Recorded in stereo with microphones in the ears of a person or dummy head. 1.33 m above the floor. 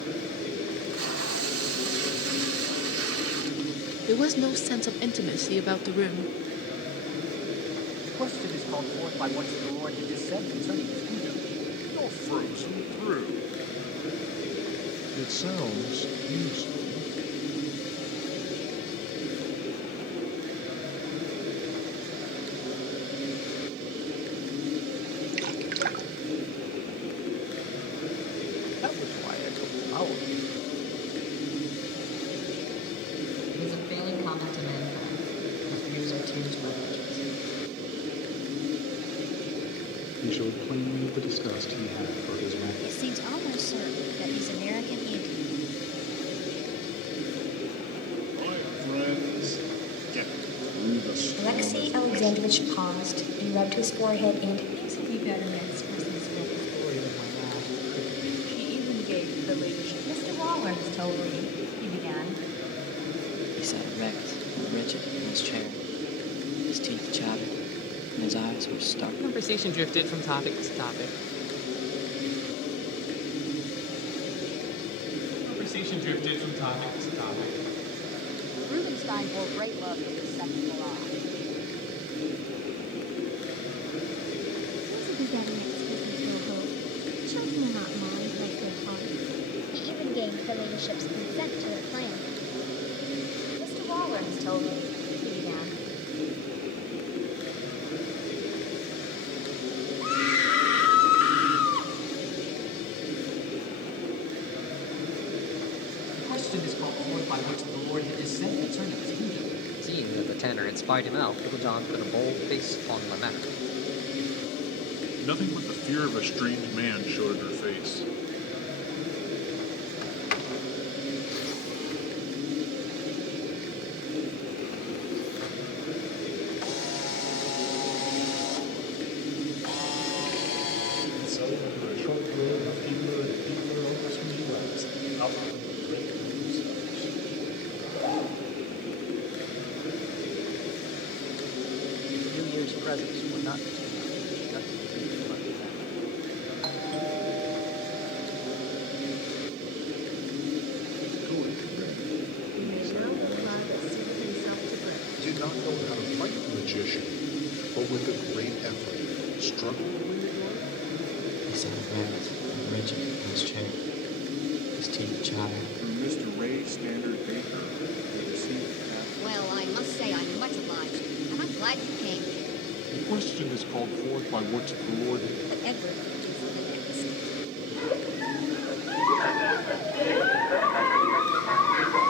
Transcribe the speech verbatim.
There was no sense of intimacy about the room. The question is called forth by what the Lord had just said concerning his kingdom. You're frozen through. It sounds easy. That was why I took the power. It is a failing comment to mankind. His views are tinged by prejudice. He showed plainly the disgust he had for his man. It seems almost certain that he's American Indian. Right, friends. Get through the storm. Alexei Alexandrovich paused and rubbed his forehead and things would be better next person's story than my last. He even gave the ladyship. Mister Waller has told me, he began. He sat erect and rigid in his chair. His teeth chattered, and his eyes were stark. The conversation drifted from topic to topic. The conversation drifted from topic to topic. Rubinstein bore great love for his sexual eye. Things would be better next business, we'll hope. Children will not mind like their heart. He even gained her ladyship's consent to her plan. Mister Waller has told me, he began. The question is called forth by which the Lord had just said concerning his kingdom. Seeing that the tanner had spied him out, Little John put a bold face on the matter. Nothing but the fear of a strange man showed in her face. And so, after a short road of feebler and feebler over sweet west, out from the great blue stars. New Year's presents were not too much. Nothing was too much of that. He may now apply that suited himself to breath. Did not know how to fight the magician, but with a great effort, struggled with it. He sat erect and rigid in his chair. His teeth chattered. From Mister Ray Standard Baker, he received that. Well, I must say I'm much obliged, and I'm glad you came. The question is called forth by which the Lord... But Edward will do for the next.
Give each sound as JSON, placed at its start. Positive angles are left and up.
{"t": 0.7, "sound": "tape being pulled", "side_deg": -80, "distance_m": 1.0}
{"t": 4.1, "sound": "a woman speaking", "side_deg": 55, "distance_m": 0.6}
{"t": 8.0, "sound": "a man speaking", "side_deg": -10, "distance_m": 3.0}
{"t": 11.9, "sound": "a man speaking", "side_deg": 65, "distance_m": 0.9}
{"t": 15.2, "sound": "a man speaking", "side_deg": 20, "distance_m": 0.7}
{"t": 25.3, "sound": "dripping", "side_deg": -55, "distance_m": 0.6}
{"t": 28.8, "sound": "a man speaking", "side_deg": 35, "distance_m": 1.3}
{"t": 33.5, "sound": "a man speaking", "side_deg": 35, "distance_m": 5.0}
{"t": 40.2, "sound": "a man speaking", "side_deg": 35, "distance_m": 3.0}
{"t": 42.8, "sound": "a woman speaking", "side_deg": 50, "distance_m": 2.0}
{"t": 48.4, "sound": "a man speaking", "side_deg": -40, "distance_m": 1.9}
{"t": 51.4, "sound": "a woman speaking", "side_deg": 70, "distance_m": 5.5}
{"t": 54.7, "sound": "a woman speaking", "side_deg": 40, "distance_m": 7.5}
{"t": 56.5, "sound": "a man speaking", "side_deg": 55, "distance_m": 4.5}
{"t": 58.6, "sound": "a woman speaking", "side_deg": 80, "distance_m": 3.0}
{"t": 60.0, "sound": "a woman speaking", "side_deg": -10, "distance_m": 7.0}
{"t": 63.6, "sound": "a man speaking", "side_deg": 50, "distance_m": 1.7}
{"t": 69.2, "sound": "a man speaking", "side_deg": 20, "distance_m": 0.7}
{"t": 75.5, "sound": "a man speaking", "side_deg": 85, "distance_m": 9.0}
{"t": 78.7, "sound": "a woman speaking", "side_deg": -20, "distance_m": 0.9}
{"t": 84.9, "sound": "a woman speaking", "side_deg": -70, "distance_m": 0.8}
{"t": 89.7, "sound": "a woman speaking", "side_deg": 25, "distance_m": 0.9}
{"t": 93.5, "sound": "a woman speaking", "side_deg": 15, "distance_m": 4.5}
{"t": 100.0, "sound": "a scream", "side_deg": 70, "distance_m": 3.0}
{"t": 106.1, "sound": "a man speaking", "side_deg": 75, "distance_m": 9.0}
{"t": 109.8, "sound": "a man speaking", "side_deg": 60, "distance_m": 1.4}
{"t": 115.2, "sound": "a man speaking", "side_deg": 75, "distance_m": 1.9}
{"t": 120.0, "sound": "a sliding door", "side_deg": 50, "distance_m": 3.0}
{"t": 126.6, "sound": "a camera shutter", "side_deg": 80, "distance_m": 6.0}
{"t": 131.2, "sound": "a man speaking", "side_deg": 90, "distance_m": 6.5}
{"t": 137.7, "sound": "a zipper", "side_deg": 35, "distance_m": 5.0}
{"t": 142.2, "sound": "a man speaking", "side_deg": 25, "distance_m": 1.5}
{"t": 146.6, "sound": "a doorbell", "side_deg": -25, "distance_m": 3.5}
{"t": 151.1, "sound": "a man speaking", "side_deg": -70, "distance_m": 1.0}
{"t": 152.6, "sound": "a woman speaking", "side_deg": -65, "distance_m": 1.6}
{"t": 155.2, "sound": "a man speaking", "side_deg": 40, "distance_m": 3.5}
{"t": 160.1, "sound": "a woman speaking", "side_deg": 65, "distance_m": 4.5}
{"t": 161.5, "sound": "a man speaking", "side_deg": 35, "distance_m": 5.0}
{"t": 165.8, "sound": "a man speaking", "side_deg": -45, "distance_m": 1.6}
{"t": 169.2, "sound": "a woman speaking", "side_deg": 45, "distance_m": 1.5}
{"t": 172.9, "sound": "a man speaking", "side_deg": 35, "distance_m": 0.7}
{"t": 175.5, "sound": "a woman speaking", "side_deg": 80, "distance_m": 2.0}
{"t": 177.7, "sound": "a giggle", "side_deg": 10, "distance_m": 2.0}